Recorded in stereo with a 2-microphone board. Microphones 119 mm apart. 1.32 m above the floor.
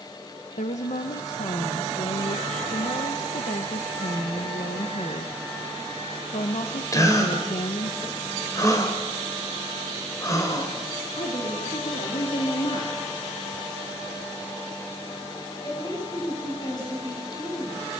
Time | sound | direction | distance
0.6 | a woman speaking | 80° left | 1.0 m
6.9 | a gasp | 25° left (ahead or behind) | 3.5 m
11.2 | a woman speaking | 60° left (ahead or behind) | 3.5 m
15.6 | a woman speaking | 35° left (ahead or behind) | 8 m